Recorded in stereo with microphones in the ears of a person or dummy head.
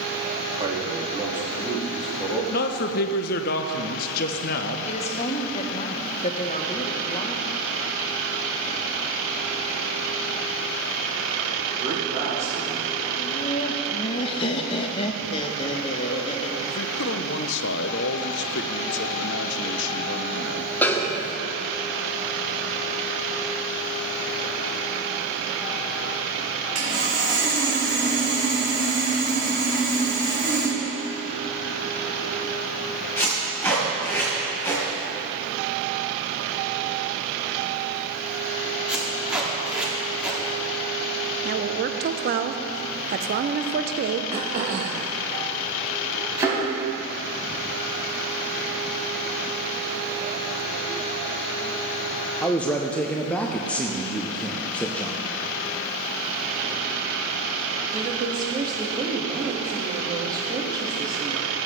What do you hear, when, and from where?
0.6 s a man speaking: 30° right (ahead or behind), 1.9 m; by 2.4 s 5° left (ahead or behind), 1.7 m
2.5 s a man speaking: 50° left (ahead or behind), 0.7 m
4.9 s a woman speaking: 30° left (ahead or behind), 0.8 m
11.8 s a man speaking: 25° right (ahead or behind), 3 m
13.2 s laughter: 30° left (ahead or behind), 0.8 m
16.7 s a man speaking: 55° left (ahead or behind), 0.6 m
20.8 s a snare drum: 10° left (ahead or behind), 1.0 m
26.8 s sawing: 35° right (ahead or behind), 3.5 m
33.2 s tape being pulled: 10° left (ahead or behind), 4 m
38.9 s tape being pulled: 5° right (ahead or behind), 1.6 m
41.5 s a woman speaking: 45° right (ahead or behind), 0.6 m
44.3 s throat clearing: 40° right (ahead or behind), 0.8 m
46.4 s a thud: 15° right (ahead or behind), 4 m
52.4 s a man speaking: 10° left (ahead or behind), 0.5 m
57.9 s a woman speaking: 25° right (ahead or behind), 1.5 m